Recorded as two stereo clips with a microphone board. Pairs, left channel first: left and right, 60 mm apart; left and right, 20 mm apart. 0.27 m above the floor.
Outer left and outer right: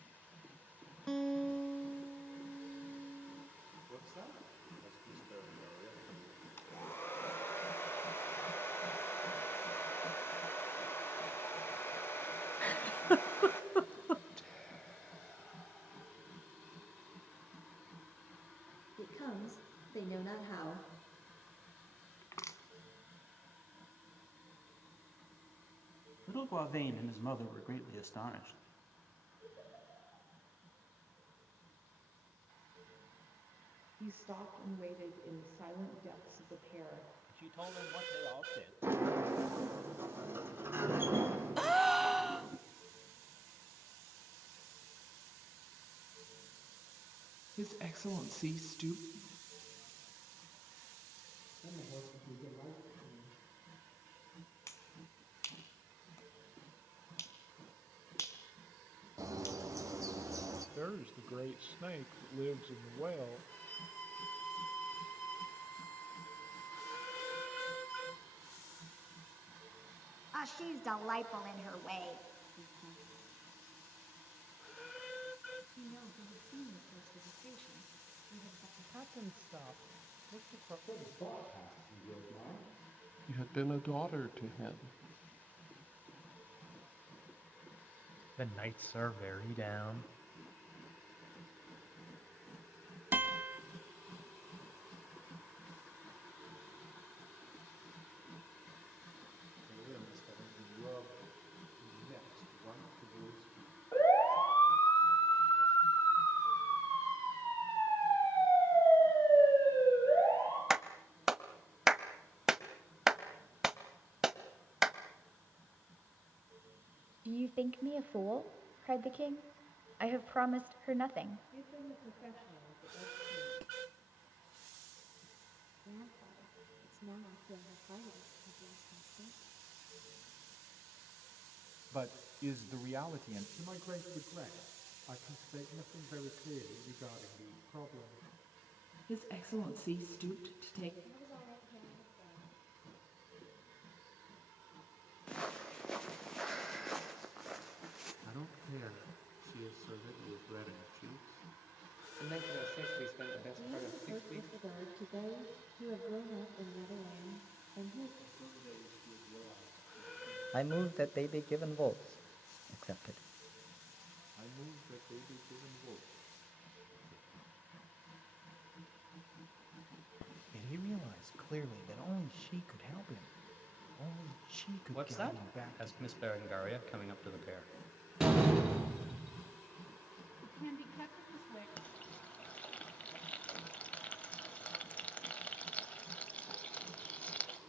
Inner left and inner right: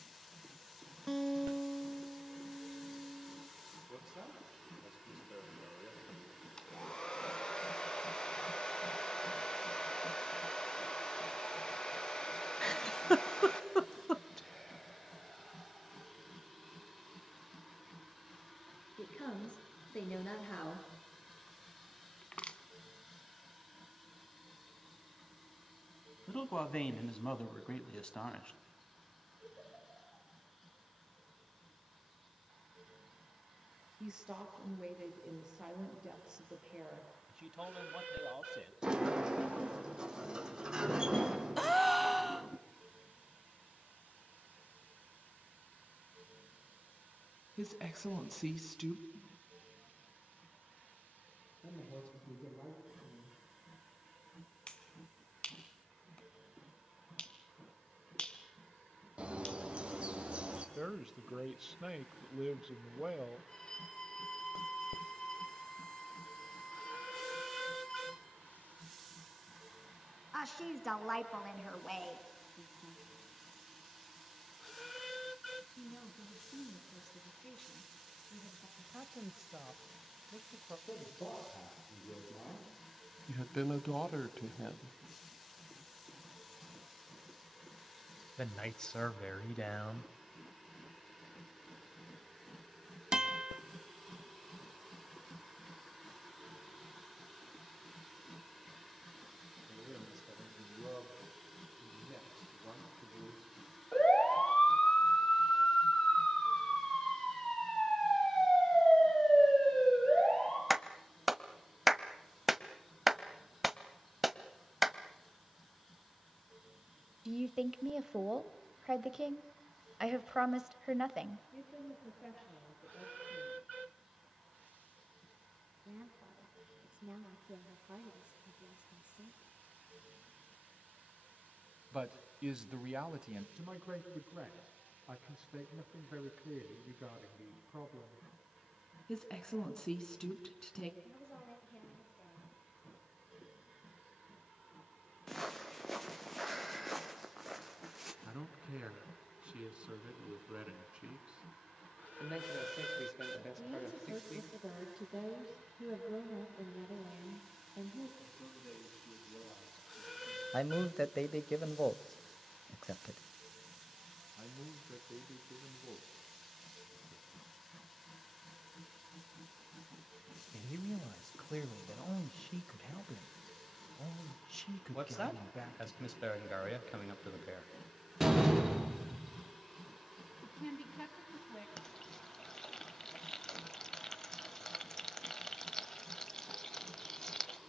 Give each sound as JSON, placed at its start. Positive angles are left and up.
{"t": 1.1, "sound": "a guitar", "side_deg": 15, "distance_m": 1.6}
{"t": 3.9, "sound": "a man speaking", "side_deg": -20, "distance_m": 8.5}
{"t": 6.6, "sound": "a hair dryer", "side_deg": 40, "distance_m": 2.5}
{"t": 12.6, "sound": "a giggle", "side_deg": 25, "distance_m": 0.7}
{"t": 14.4, "sound": "whispering", "side_deg": 15, "distance_m": 1.4}
{"t": 19.0, "sound": "a woman speaking", "side_deg": 70, "distance_m": 4.0}
{"t": 22.2, "sound": "crushing", "side_deg": 60, "distance_m": 1.1}
{"t": 26.3, "sound": "a man speaking", "side_deg": 50, "distance_m": 2.0}
{"t": 29.4, "sound": "a giggle", "side_deg": 65, "distance_m": 8.5}
{"t": 34.0, "sound": "a woman speaking", "side_deg": -35, "distance_m": 5.0}
{"t": 37.3, "sound": "a man speaking", "side_deg": -25, "distance_m": 1.9}
{"t": 38.8, "sound": "a sliding door", "side_deg": -40, "distance_m": 4.0}
{"t": 41.6, "sound": "a gasp", "side_deg": -5, "distance_m": 0.8}
{"t": 47.6, "sound": "a woman speaking", "side_deg": 0, "distance_m": 2.5}
{"t": 49.1, "sound": "a snare drum", "side_deg": 85, "distance_m": 8.5}
{"t": 51.6, "sound": "a woman speaking", "side_deg": 80, "distance_m": 9.5}
{"t": 54.7, "sound": "a finger snap", "side_deg": 60, "distance_m": 2.5}
{"t": 59.2, "sound": "a bird", "side_deg": -75, "distance_m": 3.5}
{"t": 60.8, "sound": "a man speaking", "side_deg": -20, "distance_m": 0.9}
{"t": 63.5, "sound": "a violin", "side_deg": 45, "distance_m": 4.0}
{"t": 70.3, "sound": "a woman speaking", "side_deg": 5, "distance_m": 3.0}
{"t": 75.8, "sound": "a woman speaking", "side_deg": 20, "distance_m": 3.0}
{"t": 78.8, "sound": "a woman speaking", "side_deg": -25, "distance_m": 1.1}
{"t": 80.9, "sound": "a man speaking", "side_deg": 85, "distance_m": 10.0}
{"t": 83.3, "sound": "a woman speaking", "side_deg": 20, "distance_m": 1.3}
{"t": 88.4, "sound": "a man speaking", "side_deg": 30, "distance_m": 1.1}
{"t": 93.1, "sound": "a guitar", "side_deg": -35, "distance_m": 1.5}
{"t": 99.7, "sound": "a man speaking", "side_deg": 0, "distance_m": 8.0}
{"t": 103.9, "sound": "a siren", "side_deg": 60, "distance_m": 3.0}
{"t": 110.7, "sound": "a clap", "side_deg": -10, "distance_m": 1.1}
{"t": 117.2, "sound": "a woman speaking", "side_deg": -25, "distance_m": 1.1}
{"t": 121.5, "sound": "a woman speaking", "side_deg": 5, "distance_m": 5.5}
{"t": 125.8, "sound": "a woman speaking", "side_deg": -80, "distance_m": 5.5}
{"t": 131.9, "sound": "a man speaking", "side_deg": -40, "distance_m": 1.2}
{"t": 133.6, "sound": "a man speaking", "side_deg": -45, "distance_m": 2.5}
{"t": 139.1, "sound": "a woman speaking", "side_deg": 30, "distance_m": 3.0}
{"t": 141.0, "sound": "a woman speaking", "side_deg": 50, "distance_m": 6.0}
{"t": 145.3, "sound": "footsteps", "side_deg": 15, "distance_m": 3.5}
{"t": 148.2, "sound": "a man speaking", "side_deg": -60, "distance_m": 3.0}
{"t": 152.2, "sound": "a man speaking", "side_deg": 0, "distance_m": 6.0}
{"t": 153.6, "sound": "a woman speaking", "side_deg": -25, "distance_m": 8.0}
{"t": 158.2, "sound": "a man speaking", "side_deg": 60, "distance_m": 8.5}
{"t": 160.5, "sound": "a man speaking", "side_deg": 20, "distance_m": 0.9}
{"t": 164.4, "sound": "a man speaking", "side_deg": -55, "distance_m": 2.0}
{"t": 170.5, "sound": "a man speaking", "side_deg": 15, "distance_m": 1.1}
{"t": 174.9, "sound": "a man speaking", "side_deg": 0, "distance_m": 1.7}
{"t": 178.2, "sound": "a door slam", "side_deg": -10, "distance_m": 7.0}
{"t": 180.4, "sound": "a woman speaking", "side_deg": 50, "distance_m": 2.5}
{"t": 181.8, "sound": "frying", "side_deg": 25, "distance_m": 1.2}